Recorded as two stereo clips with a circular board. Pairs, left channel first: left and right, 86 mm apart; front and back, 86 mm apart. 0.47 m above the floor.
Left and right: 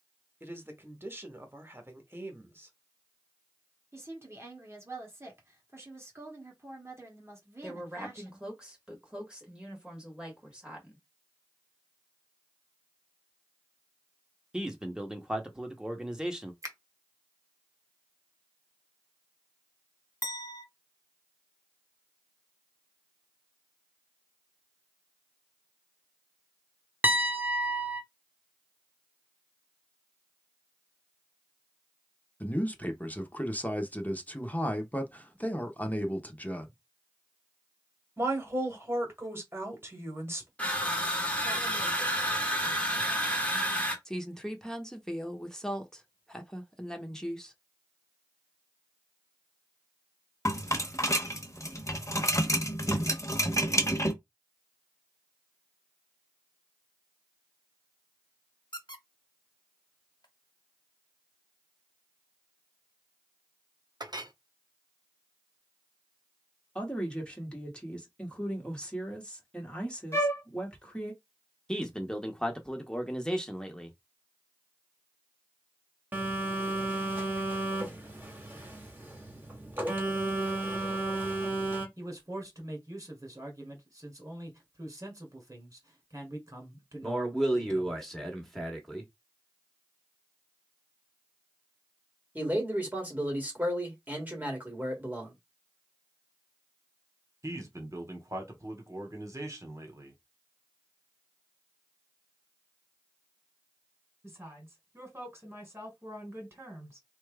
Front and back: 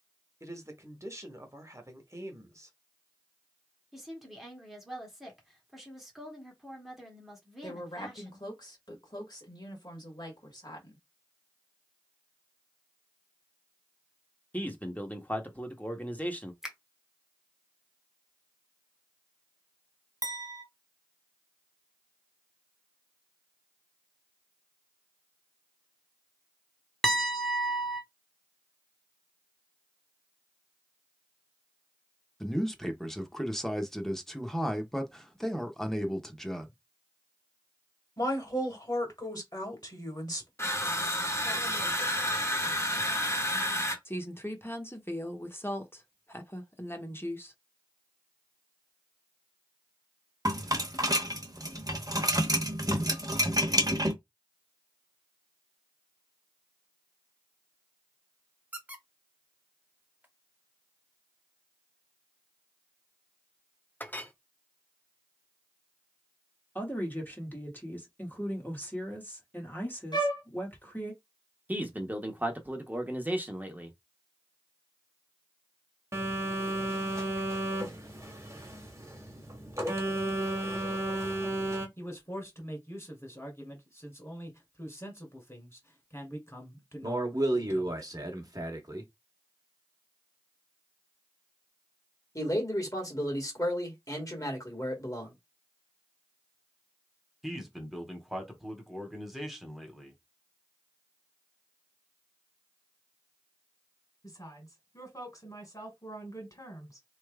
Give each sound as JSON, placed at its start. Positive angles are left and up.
{"t": 0.4, "sound": "a man speaking", "azimuth_deg": -145, "distance_m": 1.0}
{"t": 3.9, "sound": "a woman speaking", "azimuth_deg": -95, "distance_m": 1.4}
{"t": 7.6, "sound": "a woman speaking", "azimuth_deg": -15, "distance_m": 1.4}
{"t": 14.5, "sound": "a man speaking", "azimuth_deg": -30, "distance_m": 0.8}
{"t": 16.6, "sound": "a finger snap", "azimuth_deg": -100, "distance_m": 0.8}
{"t": 20.2, "sound": "a clink", "azimuth_deg": 140, "distance_m": 0.7}
{"t": 27.0, "sound": "a piano", "azimuth_deg": -85, "distance_m": 1.0}
{"t": 32.4, "sound": "a man speaking", "azimuth_deg": 75, "distance_m": 0.7}
{"t": 38.2, "sound": "a woman speaking", "azimuth_deg": -30, "distance_m": 1.7}
{"t": 40.6, "sound": "crushing", "azimuth_deg": 25, "distance_m": 1.0}
{"t": 44.0, "sound": "a woman speaking", "azimuth_deg": 15, "distance_m": 0.8}
{"t": 50.5, "sound": "a rattle", "azimuth_deg": 140, "distance_m": 0.7}
{"t": 58.7, "sound": "a squeak", "azimuth_deg": 110, "distance_m": 1.1}
{"t": 64.0, "sound": "a clink", "azimuth_deg": -65, "distance_m": 0.6}
{"t": 66.8, "sound": "a woman speaking", "azimuth_deg": 30, "distance_m": 1.4}
{"t": 70.1, "sound": "a flute", "azimuth_deg": 35, "distance_m": 0.7}
{"t": 71.7, "sound": "a man speaking", "azimuth_deg": 160, "distance_m": 0.8}
{"t": 76.1, "sound": "a phone buzzing", "azimuth_deg": -145, "distance_m": 1.1}
{"t": 82.0, "sound": "a man speaking", "azimuth_deg": -50, "distance_m": 1.6}
{"t": 87.0, "sound": "a man speaking", "azimuth_deg": 175, "distance_m": 1.0}
{"t": 92.3, "sound": "a man speaking", "azimuth_deg": -25, "distance_m": 1.7}
{"t": 97.4, "sound": "a man speaking", "azimuth_deg": -90, "distance_m": 1.1}
{"t": 104.2, "sound": "a woman speaking", "azimuth_deg": -35, "distance_m": 2.0}